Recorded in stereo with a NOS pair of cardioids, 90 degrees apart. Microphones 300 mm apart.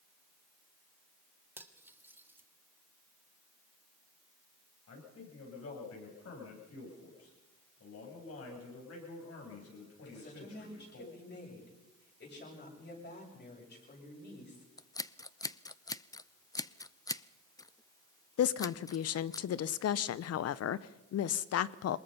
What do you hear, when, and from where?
1.6 s cutlery clinking: 5° right, 1.7 m
4.9 s a man speaking: 50° left, 9 m
10.1 s a woman speaking: 35° left, 8.5 m
14.8 s scissors: 10° left, 0.6 m
18.4 s a woman speaking: 55° left, 0.8 m